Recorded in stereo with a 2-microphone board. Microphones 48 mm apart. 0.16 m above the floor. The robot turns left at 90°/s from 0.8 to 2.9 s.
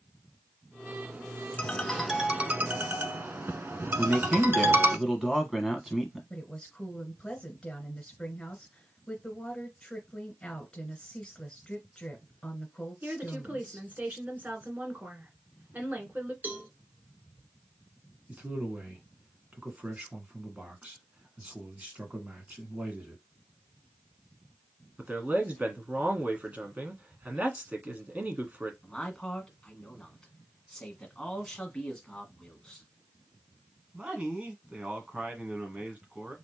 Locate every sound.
1.6 s a ringtone: 40° left, 0.7 m; by 5.0 s 80° right, 0.7 m
4.0 s a man speaking: 5° right (ahead or behind), 1.2 m
6.3 s a woman speaking: 15° left (ahead or behind), 2 m
13.0 s a woman speaking: 40° right (ahead or behind), 1.9 m
16.4 s a cowbell: 40° right (ahead or behind), 1.2 m
18.3 s a man speaking: 30° right (ahead or behind), 1.8 m
25.0 s a man speaking: 35° right (ahead or behind), 1.4 m
28.8 s a man speaking: 15° left (ahead or behind), 1.6 m
33.9 s a man speaking: 30° right (ahead or behind), 1.2 m